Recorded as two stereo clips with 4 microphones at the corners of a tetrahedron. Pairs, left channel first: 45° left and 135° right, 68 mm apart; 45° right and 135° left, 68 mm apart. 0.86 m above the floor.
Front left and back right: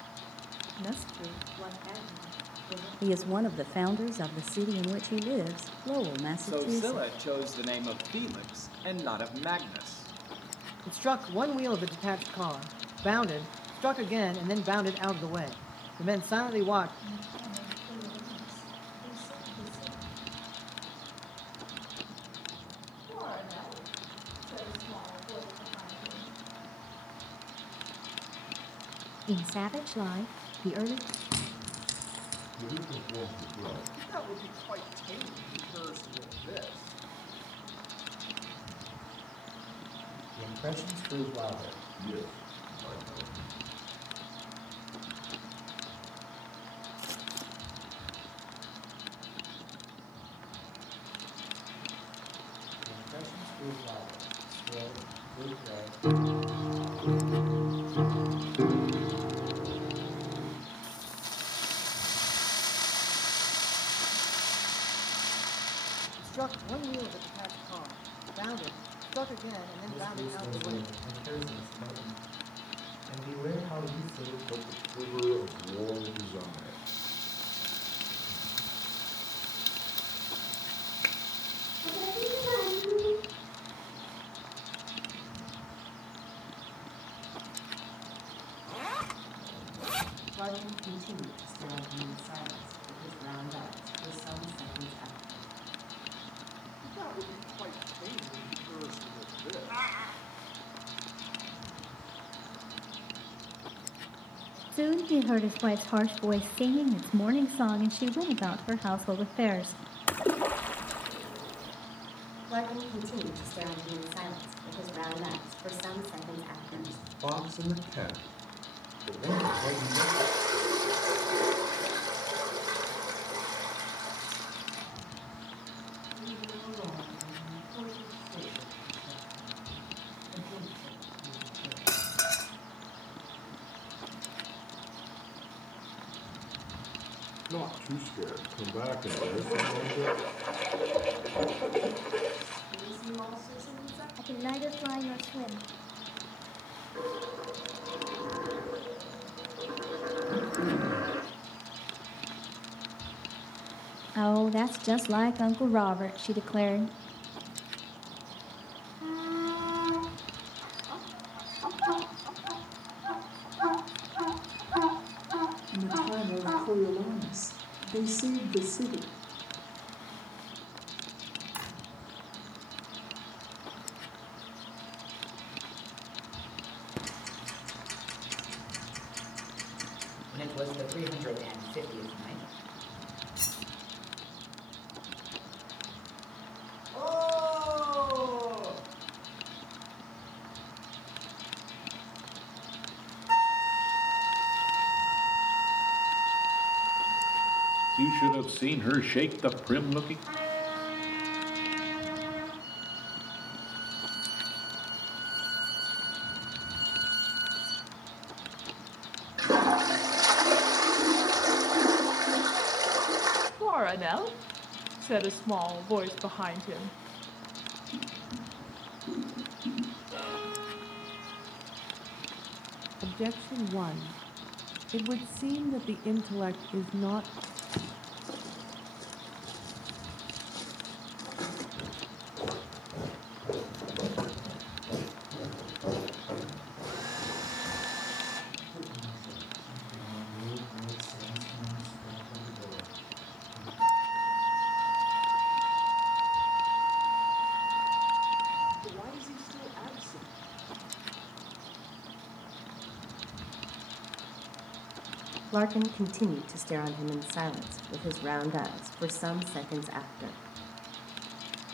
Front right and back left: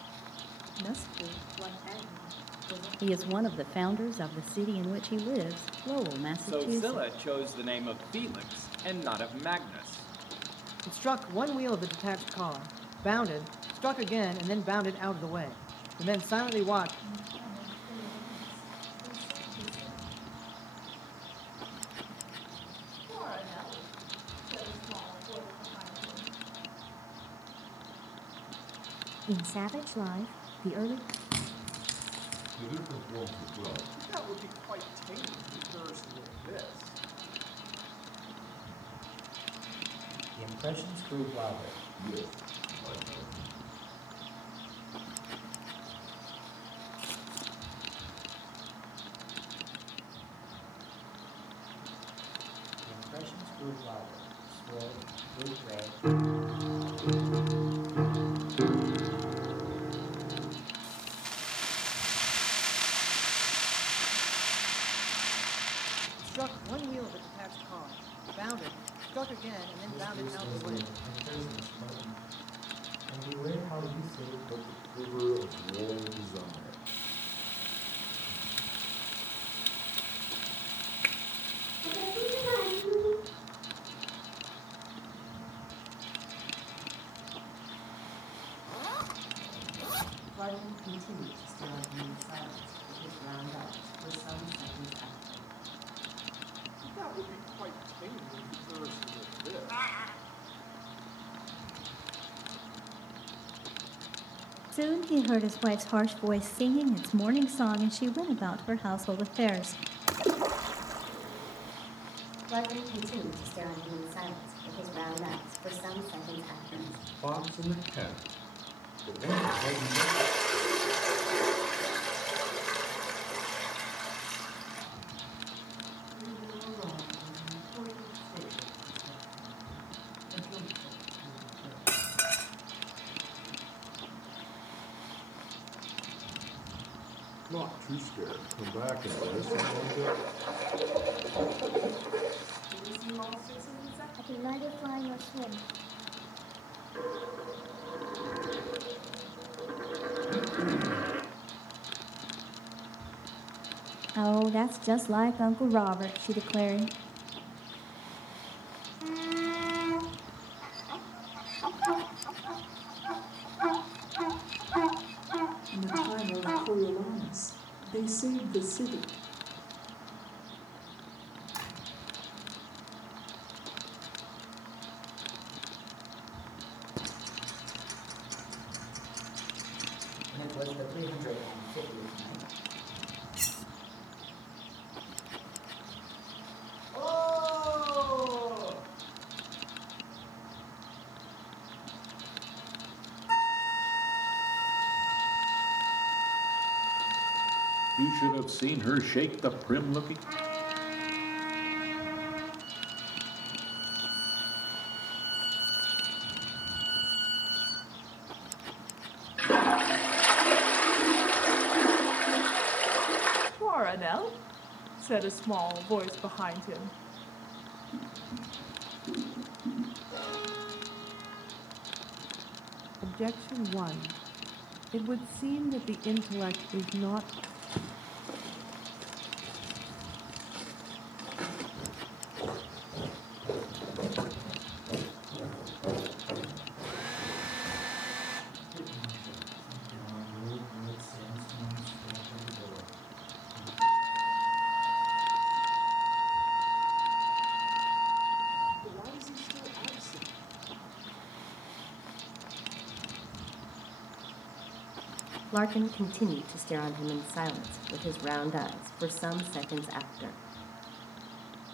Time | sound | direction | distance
0.8 | a woman speaking | 70° right | 1.0 m
3.0 | a woman speaking | 165° right | 0.6 m
6.4 | a man speaking | 165° right | 1.3 m
10.9 | a man speaking | 90° right | 0.6 m
17.0 | a woman speaking | 65° left | 4.5 m
23.1 | a woman speaking | 30° left | 4.5 m
29.3 | a woman speaking | 155° left | 0.7 m
31.1 | chewing | 115° right | 3 m
32.6 | a man speaking | 40° left | 8.5 m
34.0 | a woman speaking | 95° left | 2.5 m
40.4 | a man speaking | 175° right | 4 m
42.0 | a man speaking | 165° left | 5.5 m
47.0 | scissors | 100° right | 1.3 m
52.9 | a man speaking | 150° right | 4.5 m
56.0 | a piano | 160° right | 2.5 m
60.8 | keys jangling | 35° left | 0.9 m
66.2 | a man speaking | 55° left | 1.3 m
69.9 | a man speaking | 15° right | 5 m
74.5 | a man speaking | 25° right | 3.5 m
76.9 | frying | 10° left | 0.7 m
81.8 | singing | 150° right | 9 m
88.7 | a zipper | 35° right | 0.6 m
90.4 | a woman speaking | 175° left | 7 m
96.8 | a woman speaking | 75° left | 2.5 m
99.7 | a cat meowing | 95° right | 1.3 m
104.7 | a woman speaking | 130° right | 0.8 m
110.1 | a splash | 105° left | 0.6 m
112.5 | a woman speaking | 175° left | 5 m
116.7 | a man speaking | 110° right | 4 m
119.2 | a toilet flushing | 130° right | 1.9 m
126.2 | a woman speaking | 170° right | 9 m
131.9 | dishes clattering | 10° left | 1.2 m
137.5 | a man speaking | 100° left | 2.5 m
139.1 | dishes clattering | 125° left | 2.5 m
142.7 | a woman speaking | 100° right | 6.5 m
144.2 | a woman speaking | 125° left | 1.7 m
146.9 | a dropped coin | 165° right | 2.5 m
150.2 | throat clearing | 20° left | 7 m
154.2 | a woman speaking | 120° left | 0.8 m
159.0 | a shout | 130° right | 1.2 m
165.7 | a woman speaking | 90° right | 2 m
171.5 | breaking glass | 165° left | 7 m
177.0 | ticking | 130° left | 3 m
180.3 | a man speaking | 50° right | 4 m
183.4 | cutlery clinking | 40° left | 0.6 m
186.9 | a shout | 85° right | 4 m
193.3 | a flute | 90° right | 0.5 m
198.0 | a man speaking | 20° right | 1.5 m
200.2 | a trumpet | 170° right | 6.5 m
202.6 | a violin | 20° left | 6.5 m
209.4 | a toilet flushing | 110° right | 0.6 m
213.6 | a woman speaking | 75° right | 0.8 m
217.9 | boiling | 130° right | 8 m
220.1 | a violin | 70° right | 5 m
223.0 | a woman speaking | straight behind | 0.6 m
227.4 | a drawer | 65° left | 1.2 m
231.8 | footsteps | 5° right | 8.5 m
236.8 | a hair dryer | 155° right | 3 m
238.5 | a man speaking | 15° left | 8.5 m
243.8 | a flute | 120° right | 8 m
248.8 | a woman speaking | 150° left | 3 m
255.5 | a woman speaking | 100° right | 1.0 m